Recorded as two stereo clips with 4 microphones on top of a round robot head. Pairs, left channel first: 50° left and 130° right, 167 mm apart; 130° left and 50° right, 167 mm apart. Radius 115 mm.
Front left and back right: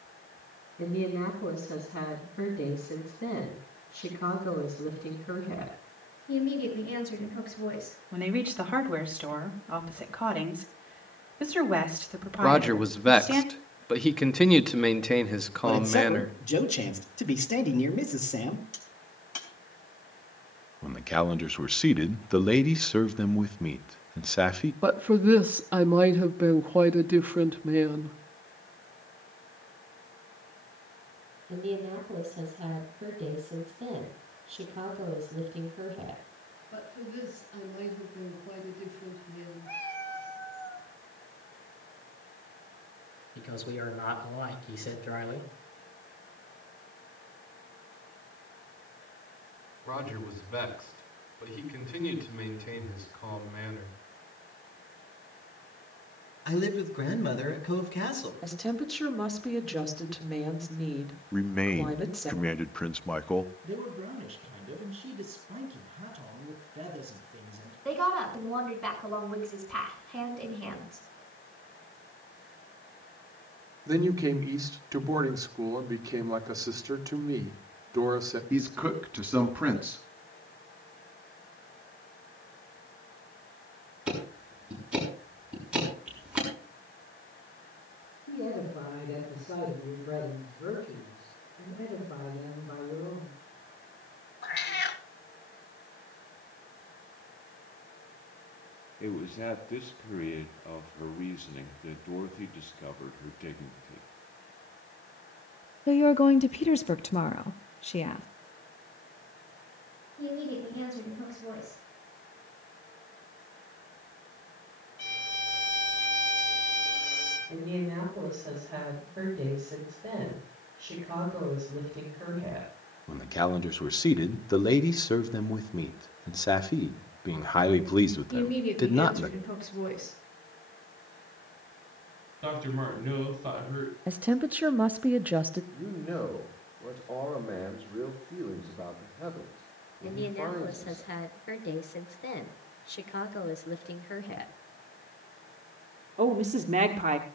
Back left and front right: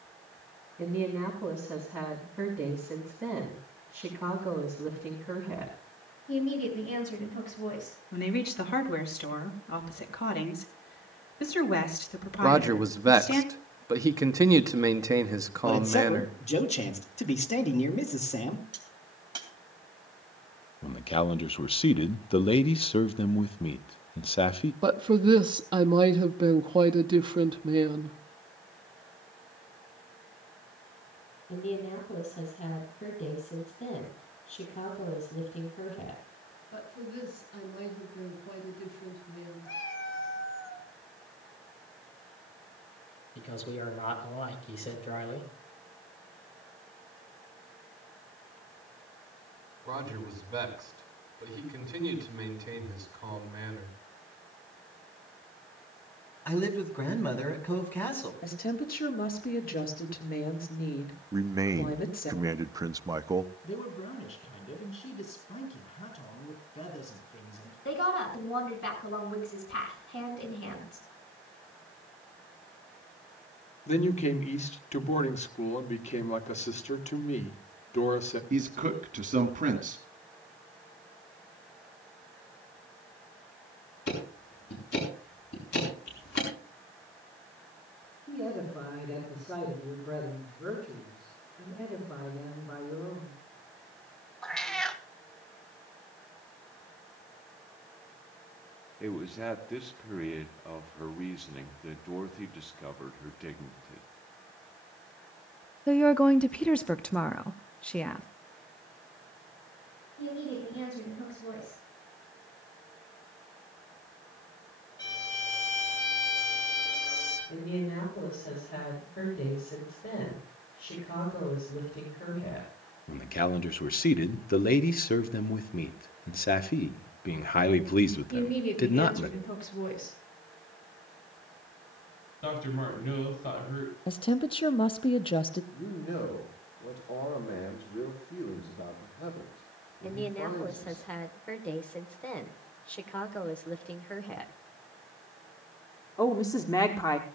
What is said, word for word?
Indianapolis has had her day since then. Chicago is lifting her head. He immediately answered in Hook's voice. When they reached the hardware store opposite Codding's, Mister West, the proprietor... Roger was vexed, stand- but he continued to maintain his calm manner. Joe chanced to be standing near Missus Sam. When the calendars were seated, the ladies served them with meat, and Safie... But for this, I might have been quite a different man. Indianapolis has had her day since then. Chicago is lifting her head. But for this, I might have been quite a different man. Because we are not alike, he said dryly. Roger was vexed, but he continued to maintain his calm manner. I lived with grandmother at Cove Castle. As temperature must be adjusted to man's need. Remain, commanded Prince Michael. They were brownish, kind of, and she'd a spanking hat on with feathers and things. And they got up and wandered back along Wiggs's path, hand in hand. Then you came east to boarding school and became like a sister to me. Dora said, he's cook to some prince. He edified at the sight of your brethren's virtues, and edify them by your own. It was at this period of her reasoning that Dorothy discovered her dignity. So you are going to Petersburg tomorrow? She asked. He immediately answered in Hook's voice. Indianapolis has had her day since then. Chicago is lifting her head. When the calendars were seated, the ladies served them with meat, and Safie, being highly pleased with them, did not answered in Hook's voice. Doctor Martineau thought her... As temperature must be adjusted... You know what are a man's real feelings about the heavens. Indianapolis has had her day since then. Chicago is lifting her head. Oh, Missus Magpie,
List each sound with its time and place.
0.8 s a woman speaking: 35° left, 6 m
6.3 s a woman speaking: 85° left, 8.5 m
8.1 s a woman speaking: 150° left, 3 m
12.4 s a man speaking: 30° right, 0.9 m
15.7 s a man speaking: 85° left, 2 m
18.7 s a crack: 10° left, 3 m
20.8 s a man speaking: 135° left, 0.6 m
24.8 s a woman speaking: 60° right, 0.7 m
31.5 s a woman speaking: 175° left, 9 m
36.7 s a woman speaking: 100° left, 8.5 m
39.6 s a cat meowing: 130° left, 2.5 m
43.4 s a man speaking: 75° left, 4.5 m
49.9 s a man speaking: 15° left, 5.5 m
56.5 s a man speaking: 50° left, 4 m
58.4 s a woman speaking: 140° left, 2 m
61.3 s a man speaking: 25° right, 0.8 m
63.6 s a man speaking: straight behind, 5 m
67.8 s a woman speaking: 140° left, 7 m
73.9 s a man speaking: 165° left, 1.5 m
78.5 s a man speaking: 50° right, 1.7 m
84.1 s ticking: 150° left, 6 m
88.3 s a man speaking: 45° left, 7 m
94.4 s a cat meowing: 40° left, 1.0 m
99.0 s a man speaking: 35° left, 1.2 m
105.9 s a woman speaking: 45° left, 0.7 m
110.2 s a woman speaking: 125° left, 9.5 m
115.0 s a violin: 60° left, 9 m
117.5 s a woman speaking: 160° left, 9 m
123.1 s a man speaking: 115° left, 1.0 m
128.3 s a woman speaking: 90° left, 4.5 m
132.4 s a man speaking: 165° left, 8.5 m
134.1 s a woman speaking: 160° left, 0.8 m
135.7 s a man speaking: 135° left, 2.5 m
140.0 s a woman speaking: 45° left, 1.6 m
146.2 s a woman speaking: 165° right, 1.2 m